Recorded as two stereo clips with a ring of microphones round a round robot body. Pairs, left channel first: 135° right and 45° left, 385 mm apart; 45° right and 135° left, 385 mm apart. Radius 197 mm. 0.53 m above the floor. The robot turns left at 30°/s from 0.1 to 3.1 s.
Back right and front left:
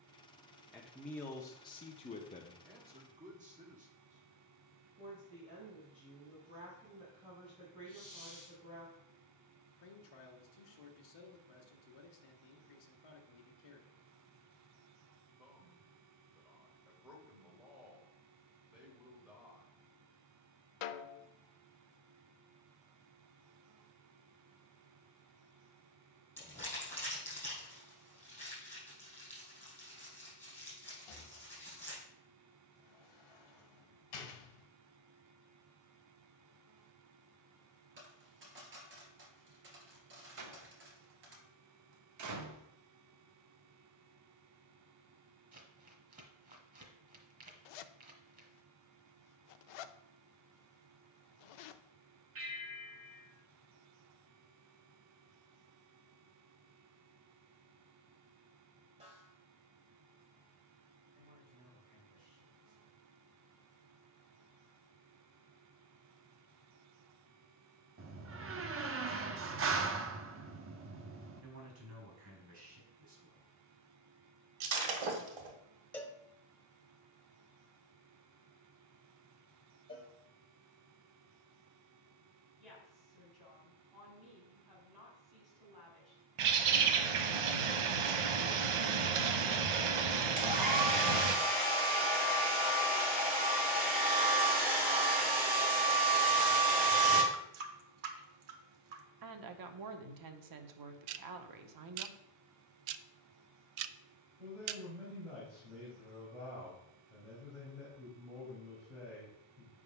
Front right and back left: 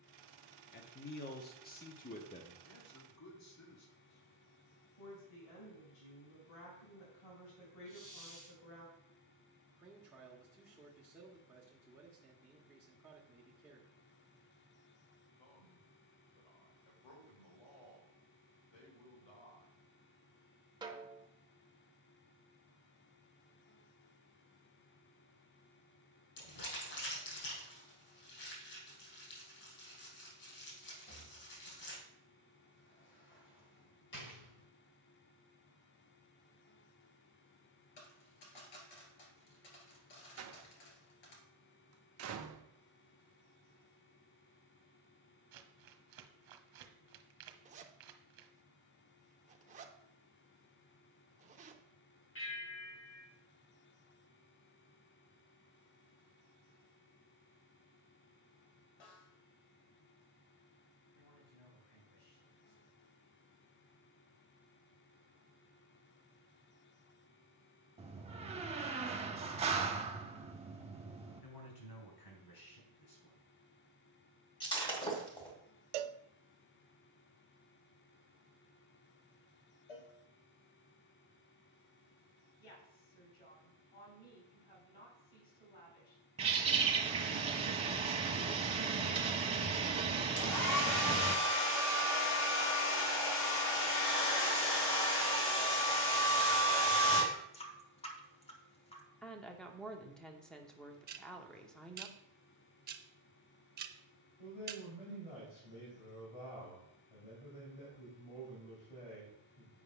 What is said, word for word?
And meals see to it that ants are good citizens. Towards the end of June, the bracken that covers the greater part of the ground. Crane trial was too short to settle the question to what extent the increase in product may be carried. Some uh, have broken the law. They will die. I wanted to know what kind of a ship this was. I wanted to know what kind of a ship this was. Yes, Sir John, on me you have not ceased to lavish. And I got more than ten cents worth of calories, I know. For there were many knights made her a vow, and ever they met with Morgan le Fay,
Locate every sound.
0.7 s a man speaking: 45° right, 0.8 m; by 2.5 s 95° right, 0.8 m
2.6 s a man speaking: 5° right, 1.8 m; by 4.9 s 20° right, 1.8 m
5.0 s a woman speaking: 35° right, 3.5 m
7.8 s a hiss: 50° right, 3.5 m
9.7 s a man speaking: 140° right, 1.3 m
15.4 s a man speaking: 40° right, 2.5 m
20.8 s a snare drum: 145° right, 0.6 m
26.4 s crumpling: 50° right, 5 m
31.1 s a rattle: 110° right, 1.5 m
38.0 s a dropped coin: 20° right, 2.5 m
40.4 s a door slam: 85° left, 0.8 m
45.5 s crumpling: 115° left, 1.1 m
47.6 s a zipper: 155° right, 0.6 m
52.4 s a bell: straight ahead, 1.7 m
59.0 s a snare drum: 30° right, 2 m
61.1 s a man speaking: 20° right, 3 m
68.0 s a door slam: 70° left, 0.7 m
71.4 s a man speaking: 10° right, 4 m
74.6 s breaking glass: 35° left, 1.7 m
75.9 s a cowbell: 140° left, 0.5 m
79.9 s a cowbell: 60° right, 2 m
82.6 s a woman speaking: 45° right, 4 m
86.4 s a bird: 60° left, 0.8 m
90.4 s a hair dryer: 20° right, 1.8 m
97.3 s a running tap: 30° left, 1.2 m
99.2 s a woman speaking: 45° left, 0.9 m
101.1 s ticking: 65° left, 0.5 m
104.4 s a man speaking: 45° right, 3 m